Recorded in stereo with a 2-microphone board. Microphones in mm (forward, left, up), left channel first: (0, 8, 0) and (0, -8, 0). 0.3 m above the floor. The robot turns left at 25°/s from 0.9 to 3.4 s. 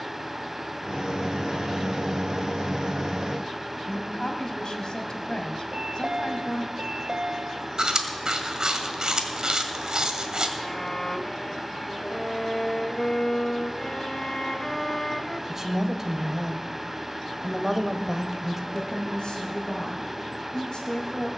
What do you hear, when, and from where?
3.8 s a woman speaking: 50° left (ahead or behind), 1.9 m
5.7 s a chime: 75° right (ahead or behind), 1.0 m
7.8 s chewing: 40° right (ahead or behind), 1.5 m
10.6 s a violin: 35° left (ahead or behind), 1.0 m
15.5 s a woman speaking: 20° right (ahead or behind), 1.3 m
18.7 s a woman speaking: 45° left (ahead or behind), 1.9 m